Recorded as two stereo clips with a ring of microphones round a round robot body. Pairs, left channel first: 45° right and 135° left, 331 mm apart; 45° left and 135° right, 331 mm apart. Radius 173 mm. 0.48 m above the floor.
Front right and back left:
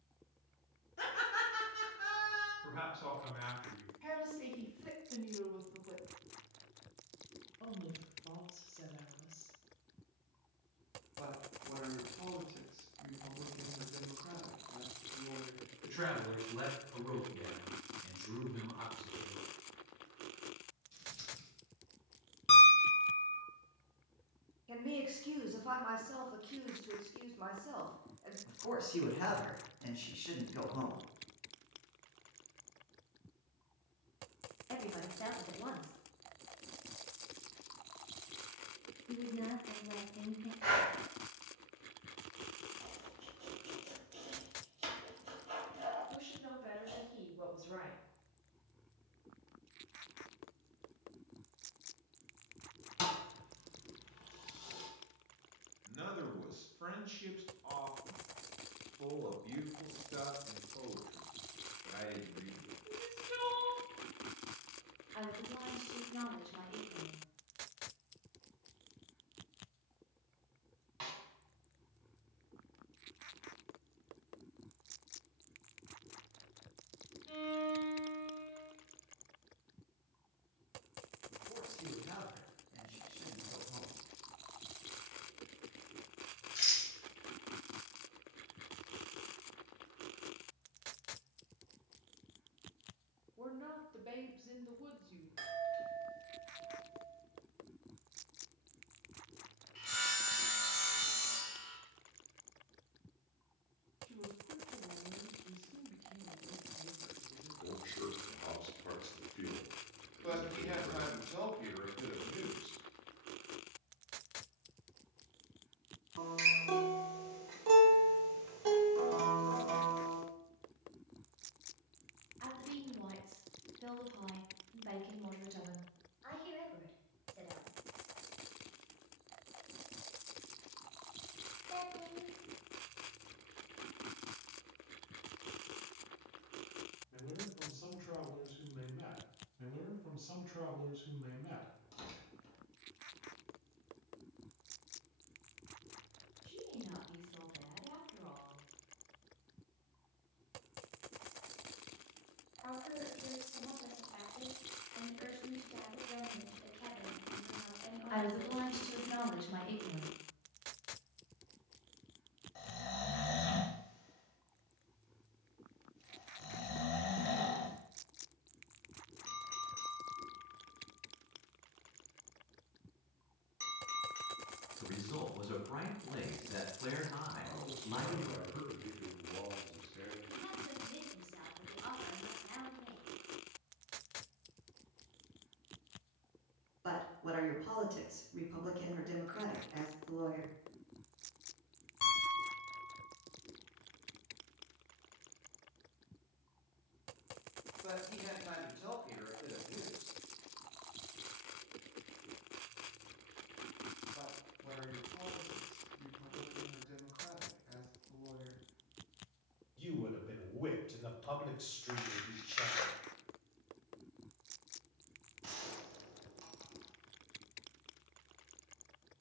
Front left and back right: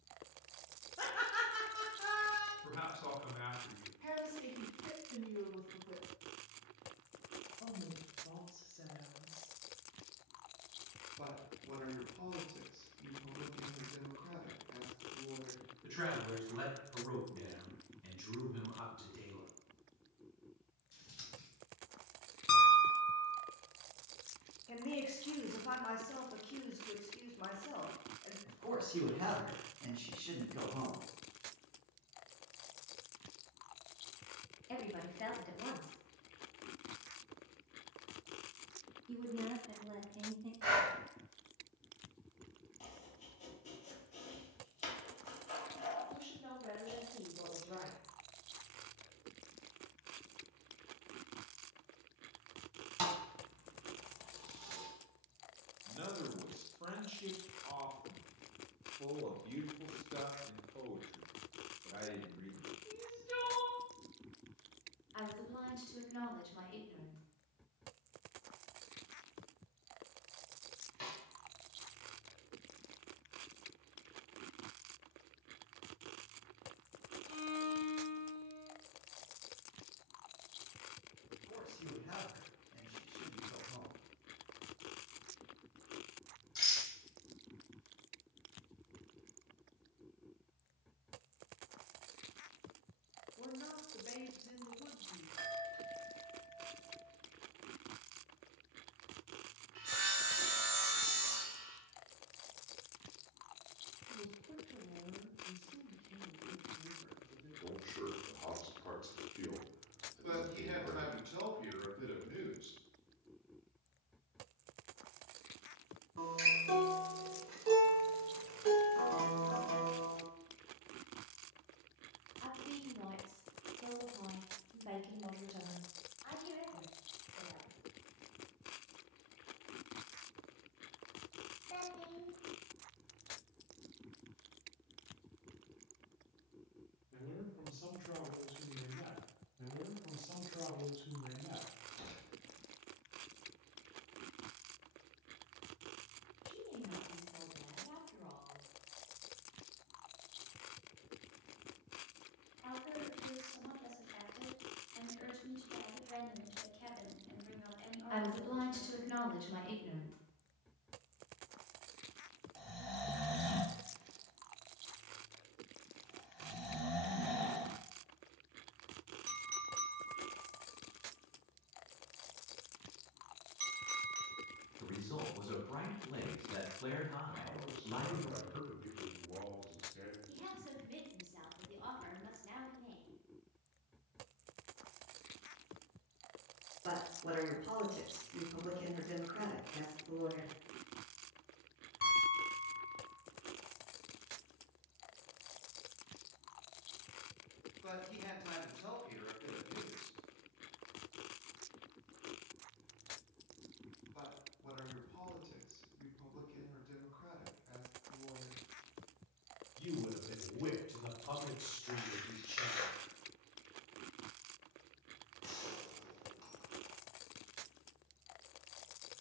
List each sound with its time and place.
1.0 s laughter: 25° right, 1.1 m; by 2.5 s 160° left, 1.5 m
2.6 s a man speaking: 50° left, 2 m
4.0 s a woman speaking: 140° right, 1.3 m
7.6 s a woman speaking: 15° left, 0.9 m
11.2 s a woman speaking: 170° left, 0.9 m
15.8 s a man speaking: 140° left, 2 m
20.9 s scissors: 75° left, 1.7 m
22.5 s a piano: 25° left, 0.7 m
24.7 s a woman speaking: 80° left, 0.7 m
28.5 s a man speaking: 65° right, 1.0 m
34.7 s a woman speaking: 15° left, 0.8 m
39.1 s a woman speaking: 80° right, 0.8 m
40.6 s breathing: 170° right, 1.7 m
42.8 s chopping: 90° left, 0.7 m
46.1 s a woman speaking: 155° left, 0.9 m
53.0 s a thud: 100° right, 0.7 m
55.9 s a man speaking: 165° left, 0.8 m
62.9 s crying: 130° left, 1.7 m
65.1 s a woman speaking: 70° left, 1.2 m
71.0 s a snare drum: 110° left, 1.1 m
77.3 s a violin: straight ahead, 1.6 m
81.3 s a man speaking: 80° left, 1.5 m
86.5 s a rattle: 35° right, 1.3 m
93.4 s a woman speaking: 75° left, 0.7 m
95.4 s a chime: 170° right, 1.1 m
99.8 s sawing: 135° right, 0.9 m
104.1 s a woman speaking: 175° left, 0.9 m
107.6 s a man speaking: 25° right, 1.0 m
110.2 s a man speaking: 140° right, 1.4 m
116.2 s a guitar: 170° left, 0.7 m
122.4 s a woman speaking: 170° left, 0.8 m
126.2 s a woman speaking: 45° left, 1.9 m
131.7 s a child speaking: 80° left, 0.6 m
137.1 s a man speaking: 10° right, 1.2 m
139.6 s a man speaking: 150° left, 1.8 m
141.9 s tearing paper: 95° right, 1.0 m
146.4 s a woman speaking: 130° left, 1.6 m
152.6 s a woman speaking: 40° left, 1.9 m
158.1 s a woman speaking: 5° right, 1.1 m
162.6 s snoring: 45° right, 0.5 m
169.3 s a clink: 145° right, 0.8 m
174.8 s a man speaking: 35° right, 1.3 m
177.3 s a man speaking: 165° left, 1.8 m
180.3 s a woman speaking: 165° left, 0.9 m
186.8 s a woman speaking: 175° left, 1.3 m
192.0 s a piano: 20° right, 1.2 m
197.8 s a man speaking: 50° left, 1.2 m
204.1 s a woman speaking: 40° left, 2 m
209.8 s a man speaking: 40° left, 1.8 m
211.9 s tearing paper: 20° right, 0.5 m
215.4 s a gunshot: 125° left, 0.9 m